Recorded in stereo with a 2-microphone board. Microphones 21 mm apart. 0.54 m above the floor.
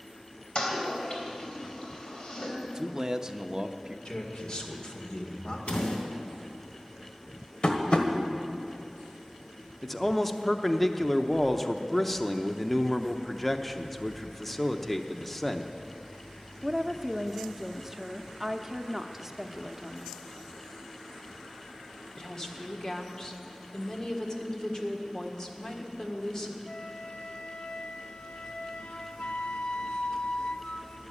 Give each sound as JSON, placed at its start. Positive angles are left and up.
{"t": 0.6, "sound": "a toilet flushing", "side_deg": 55, "distance_m": 3.0}
{"t": 2.6, "sound": "a man speaking", "side_deg": -25, "distance_m": 0.7}
{"t": 4.0, "sound": "a man speaking", "side_deg": 55, "distance_m": 1.9}
{"t": 5.7, "sound": "a door slam", "side_deg": 80, "distance_m": 3.0}
{"t": 7.6, "sound": "tapping", "side_deg": 55, "distance_m": 1.4}
{"t": 9.8, "sound": "a man speaking", "side_deg": 15, "distance_m": 0.7}
{"t": 16.6, "sound": "a woman speaking", "side_deg": -15, "distance_m": 0.7}
{"t": 22.2, "sound": "a woman speaking", "side_deg": 35, "distance_m": 1.7}
{"t": 26.7, "sound": "a flute", "side_deg": 75, "distance_m": 0.9}